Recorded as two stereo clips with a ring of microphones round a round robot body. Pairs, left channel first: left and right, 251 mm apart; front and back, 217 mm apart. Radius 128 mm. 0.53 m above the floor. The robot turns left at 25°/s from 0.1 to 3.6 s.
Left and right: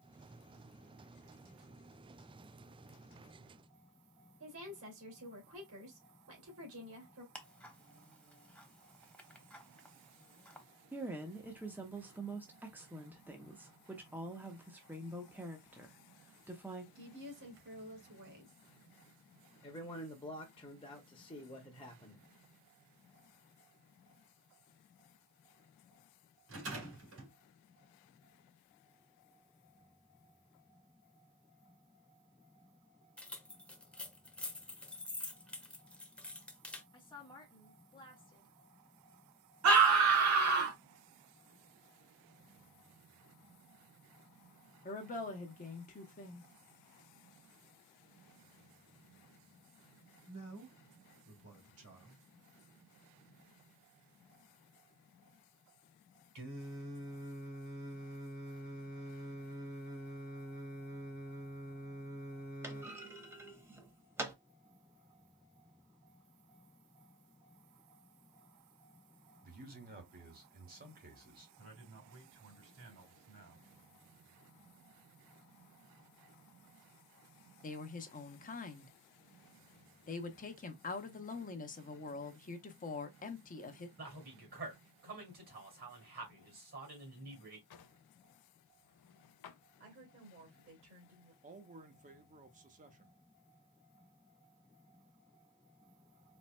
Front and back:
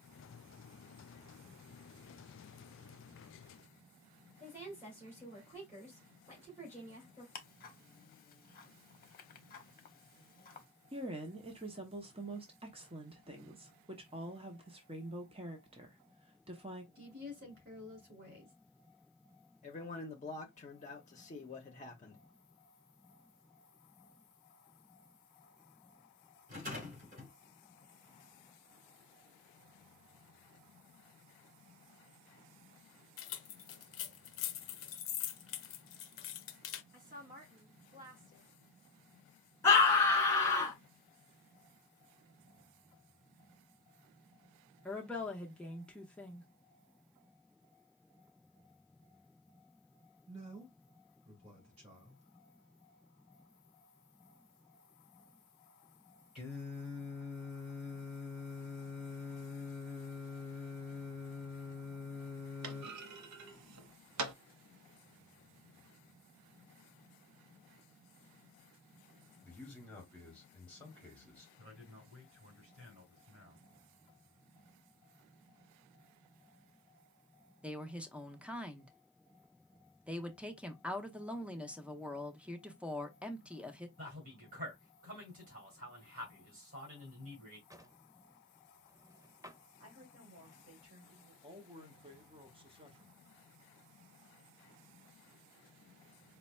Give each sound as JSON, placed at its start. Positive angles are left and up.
{"t": 4.4, "sound": "a woman speaking", "azimuth_deg": -100, "distance_m": 2.0}
{"t": 7.3, "sound": "ticking", "azimuth_deg": 10, "distance_m": 0.9}
{"t": 10.9, "sound": "a woman speaking", "azimuth_deg": -165, "distance_m": 0.7}
{"t": 16.9, "sound": "a woman speaking", "azimuth_deg": -130, "distance_m": 2.0}
{"t": 19.6, "sound": "a man speaking", "azimuth_deg": 30, "distance_m": 0.8}
{"t": 26.5, "sound": "a rattle", "azimuth_deg": -120, "distance_m": 3.0}
{"t": 33.2, "sound": "keys jangling", "azimuth_deg": 5, "distance_m": 0.6}
{"t": 36.9, "sound": "a woman speaking", "azimuth_deg": 155, "distance_m": 1.7}
{"t": 39.6, "sound": "a scream", "azimuth_deg": -80, "distance_m": 1.8}
{"t": 44.9, "sound": "a woman speaking", "azimuth_deg": 80, "distance_m": 0.8}
{"t": 50.3, "sound": "a man speaking", "azimuth_deg": -115, "distance_m": 1.7}
{"t": 56.4, "sound": "singing", "azimuth_deg": -90, "distance_m": 2.5}
{"t": 62.6, "sound": "a clunk", "azimuth_deg": -170, "distance_m": 0.7}
{"t": 69.4, "sound": "a man speaking", "azimuth_deg": -80, "distance_m": 1.5}
{"t": 71.6, "sound": "a man speaking", "azimuth_deg": -115, "distance_m": 3.0}
{"t": 77.6, "sound": "a woman speaking", "azimuth_deg": 100, "distance_m": 0.8}
{"t": 84.0, "sound": "a man speaking", "azimuth_deg": -125, "distance_m": 2.0}
{"t": 87.7, "sound": "a drawer", "azimuth_deg": 105, "distance_m": 0.5}
{"t": 89.8, "sound": "a woman speaking", "azimuth_deg": -135, "distance_m": 1.6}
{"t": 91.4, "sound": "a man speaking", "azimuth_deg": -130, "distance_m": 0.8}